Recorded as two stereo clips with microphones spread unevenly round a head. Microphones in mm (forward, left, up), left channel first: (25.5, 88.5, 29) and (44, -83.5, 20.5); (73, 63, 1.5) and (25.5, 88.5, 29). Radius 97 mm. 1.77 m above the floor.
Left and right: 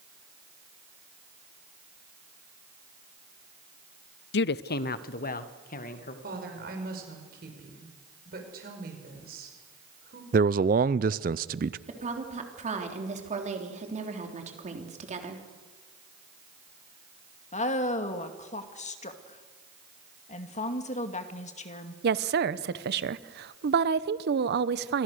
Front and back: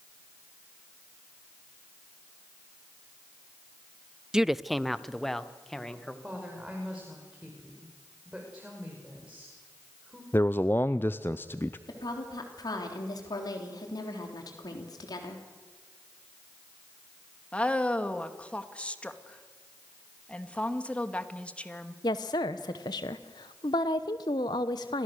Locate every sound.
4.3 s a woman speaking: 75° left, 0.5 m; by 6.1 s 55° left, 3 m
6.2 s a woman speaking: 130° right, 5.5 m
10.3 s a man speaking: 115° right, 0.5 m
11.9 s a woman speaking: 35° right, 3.5 m
17.5 s a woman speaking: 50° left, 2.5 m
22.0 s a woman speaking: 70° right, 0.9 m